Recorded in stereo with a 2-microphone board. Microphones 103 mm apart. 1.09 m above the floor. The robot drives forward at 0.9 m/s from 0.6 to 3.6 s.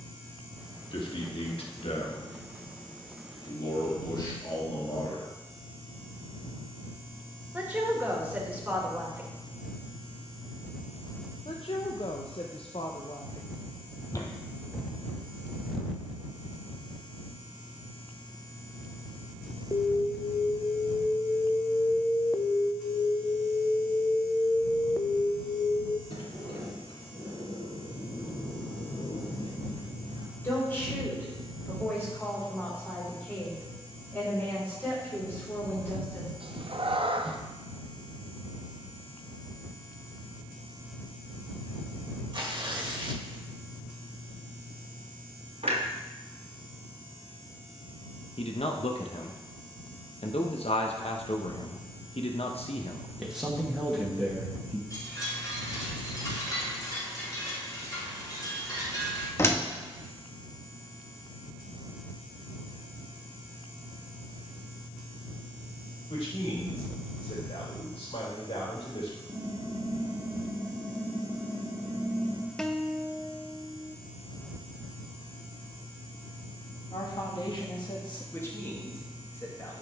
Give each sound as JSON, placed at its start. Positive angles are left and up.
{"t": 0.9, "sound": "a man speaking", "side_deg": 55, "distance_m": 1.7}
{"t": 7.5, "sound": "a woman speaking", "side_deg": -15, "distance_m": 2.0}
{"t": 11.4, "sound": "a woman speaking", "side_deg": 65, "distance_m": 0.6}
{"t": 14.1, "sound": "footsteps", "side_deg": 30, "distance_m": 1.3}
{"t": 19.7, "sound": "an alarm", "side_deg": 30, "distance_m": 0.5}
{"t": 26.1, "sound": "a sliding door", "side_deg": 65, "distance_m": 3.0}
{"t": 30.4, "sound": "a woman speaking", "side_deg": 20, "distance_m": 4.5}
{"t": 36.4, "sound": "a cat meowing", "side_deg": -60, "distance_m": 0.6}
{"t": 42.3, "sound": "tearing paper", "side_deg": -50, "distance_m": 1.5}
{"t": 45.6, "sound": "a clunk", "side_deg": -80, "distance_m": 1.5}
{"t": 48.4, "sound": "a man speaking", "side_deg": 75, "distance_m": 0.7}
{"t": 53.2, "sound": "a man speaking", "side_deg": -5, "distance_m": 1.1}
{"t": 54.9, "sound": "a chime", "side_deg": 40, "distance_m": 3.0}
{"t": 59.4, "sound": "a door slam", "side_deg": 25, "distance_m": 1.1}
{"t": 66.1, "sound": "a man speaking", "side_deg": 75, "distance_m": 4.0}
{"t": 69.3, "sound": "typing on a keyboard", "side_deg": -40, "distance_m": 1.4}
{"t": 72.6, "sound": "a guitar", "side_deg": 5, "distance_m": 0.6}
{"t": 76.9, "sound": "a woman speaking", "side_deg": 50, "distance_m": 1.9}
{"t": 78.3, "sound": "a man speaking", "side_deg": 25, "distance_m": 2.0}